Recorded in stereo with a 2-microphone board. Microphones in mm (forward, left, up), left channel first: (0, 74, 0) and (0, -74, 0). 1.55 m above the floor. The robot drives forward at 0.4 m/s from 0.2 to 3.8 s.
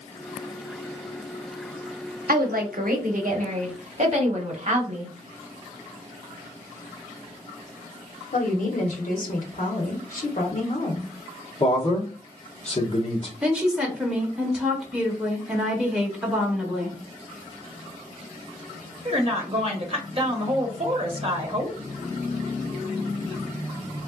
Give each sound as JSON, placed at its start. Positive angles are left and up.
{"t": 2.3, "sound": "a woman speaking", "side_deg": -85, "distance_m": 0.9}
{"t": 8.3, "sound": "a woman speaking", "side_deg": 70, "distance_m": 1.2}
{"t": 11.6, "sound": "a man speaking", "side_deg": 45, "distance_m": 1.2}
{"t": 13.4, "sound": "a woman speaking", "side_deg": -5, "distance_m": 1.2}
{"t": 19.1, "sound": "a woman speaking", "side_deg": -40, "distance_m": 1.1}